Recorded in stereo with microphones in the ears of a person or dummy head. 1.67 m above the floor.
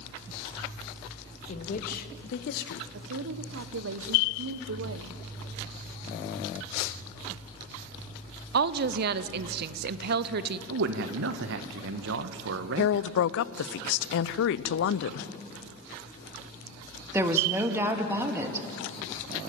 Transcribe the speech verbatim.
in which the history of political population moved away. All Josiana's instincts impelled her to... You wouldn't have nothing happen to him, John, for a... Harold broke up the feast and hurried to London. There was no doubt about it.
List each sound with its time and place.
1.5 s a woman speaking: 45° left (ahead or behind), 1.8 m; by 2.8 s 55° left (ahead or behind), 1.0 m
2.9 s a woman speaking: 85° right, 1.2 m
8.5 s a woman speaking: 65° right (ahead or behind), 0.7 m
10.7 s a man speaking: 70° right (ahead or behind), 1.3 m
12.8 s a woman speaking: 75° left (ahead or behind), 0.7 m
17.1 s a woman speaking: 15° right (ahead or behind), 2.0 m